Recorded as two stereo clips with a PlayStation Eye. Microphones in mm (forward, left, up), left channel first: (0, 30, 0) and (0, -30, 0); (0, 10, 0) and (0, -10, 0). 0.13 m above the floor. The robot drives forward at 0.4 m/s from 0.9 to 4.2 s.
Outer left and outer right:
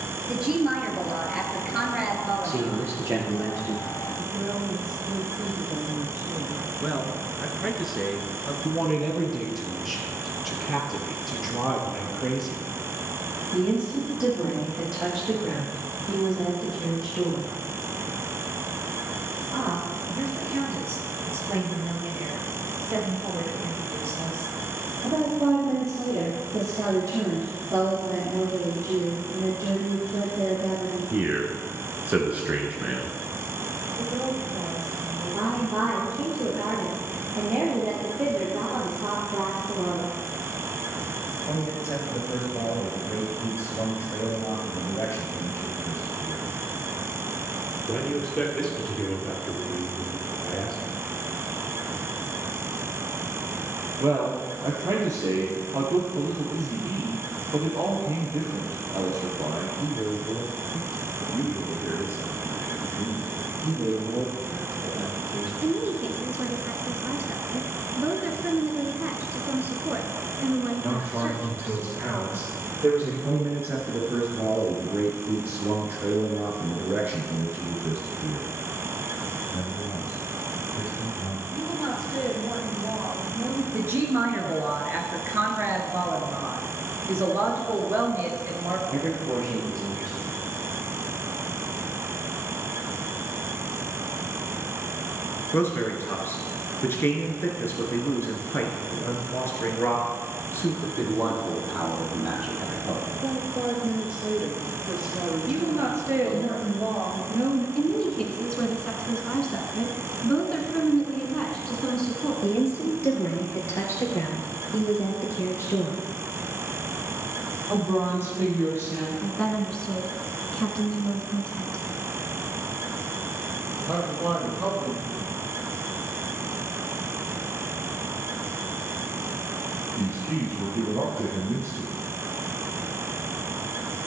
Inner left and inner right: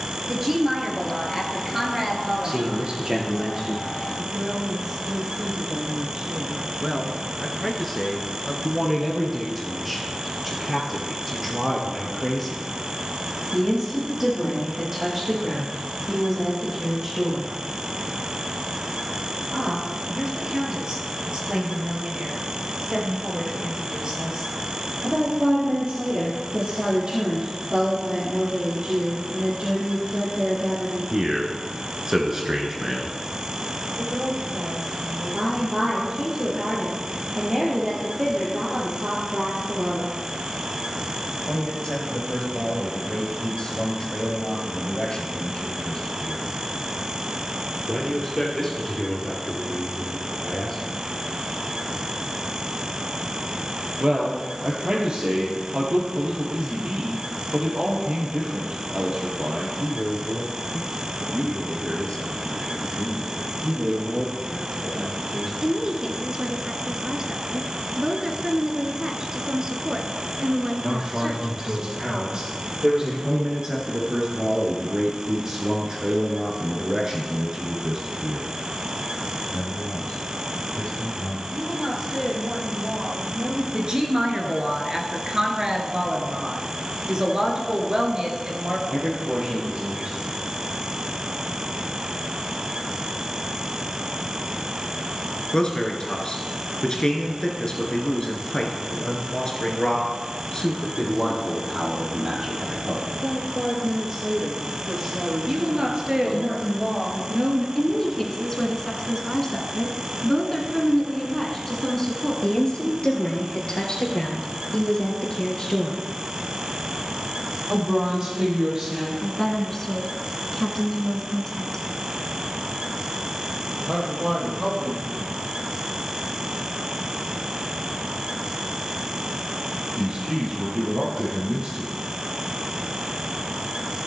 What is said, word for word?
The G minor Ballade after Conrad Muller. Seeing this gentleman to... Well, I've tried to say... He wanted every day to enchant, to captivate, to drive men crazy. The instant the debris had touched the ground, he was at the carriage door. Ah, here's the Countess, exclaimed the millionaire, stepping forward to introduce us. About five minutes later, the star returned, followed by an elderly Jew in a dirty, threadbare gabardine. Here, said the strange man. The girl paused. By and by, we came to a garden, and there we let the fiddler drop on the soft grass below. Twenty minutes after the first ball, the great flute swung trailing off in the direction from which it first appeared. Why do you expect this particular factor to be? I asked. Well, I've tried to say how good the little easy be, but it all came different, Alice replied. Unbelievable. Usually there is something between unbelievable application. In many cases where the sexes are separate, both are permanently attached to some support, and the one not far from Toast Palace. There was a twenty minutes after the first ball, the great flute swung trailing off in the direction from which it had first appeared. You will not stay at Morton long. No. The G minor Ballade after Conrad Wallenrod is a logical, well-knit and marked. Every portion is interesting. Rosemary tufts, which gain in thickness what they lose in height with unfostering rock, soon the wonderful power of the magic of the poet. About five minutes later, the star returned. You will not stay at Morton long. No. In many cases where the sexes are separate, both are permanently attached to some support. The instant debris had touched the ground, he was at the carriage door. A bronze figure of Santa. That understood. Captain Nemo's intent. I'll have to find a couple. These keys were given up to him instantly.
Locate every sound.
0.3 s a woman speaking: 15° right (ahead or behind), 2.5 m; by 3.4 s 20° right (ahead or behind), 1.8 m
2.4 s a man speaking: 50° right (ahead or behind), 3 m; by 3.9 s 45° right (ahead or behind), 3 m
4.2 s a woman speaking: 35° right (ahead or behind), 3 m
6.8 s a man speaking: centre (ahead or behind), 1.3 m
8.6 s a man speaking: 5° right (ahead or behind), 2 m
13.5 s a woman speaking: 15° right (ahead or behind), 5.5 m
19.5 s a woman speaking: 45° right (ahead or behind), 3 m
25.0 s a woman speaking: 65° right (ahead or behind), 3.5 m
31.1 s a man speaking: 30° right (ahead or behind), 1.7 m
34.0 s a woman speaking: 70° right (ahead or behind), 4 m
35.3 s a woman speaking: 30° right (ahead or behind), 3 m
41.5 s a man speaking: 50° left (ahead or behind), 2.5 m
47.9 s a man speaking: 15° left (ahead or behind), 3.5 m
54.0 s a man speaking: 65° right (ahead or behind), 3 m
59.8 s a man speaking: 5° right (ahead or behind), 3 m
61.1 s a man speaking: 40° left (ahead or behind), 3 m
63.6 s a man speaking: 20° right (ahead or behind), 3 m
65.6 s a woman speaking: 35° right (ahead or behind), 1.4 m
70.8 s a man speaking: 35° right (ahead or behind), 4 m
73.2 s a man speaking: 35° right (ahead or behind), 1.9 m
79.5 s a man speaking: 65° left (ahead or behind), 2.5 m
81.5 s a woman speaking: 5° right (ahead or behind), 4 m
83.7 s a woman speaking: 40° right (ahead or behind), 1.8 m
88.9 s a man speaking: 65° right (ahead or behind), 3.5 m
95.5 s a man speaking: 40° left (ahead or behind), 1.9 m
101.0 s a man speaking: 20° right (ahead or behind), 3.5 m
103.1 s a woman speaking: 20° right (ahead or behind), 3.5 m
105.5 s a woman speaking: 45° right (ahead or behind), 2 m
107.8 s a woman speaking: 20° left (ahead or behind), 1.3 m
112.4 s a woman speaking: 50° left (ahead or behind), 2 m
117.7 s a woman speaking: 40° right (ahead or behind), 4.5 m
119.2 s a woman speaking: 20° left (ahead or behind), 1.3 m
123.8 s a man speaking: 20° right (ahead or behind), 4.5 m
130.0 s a man speaking: 50° right (ahead or behind), 4 m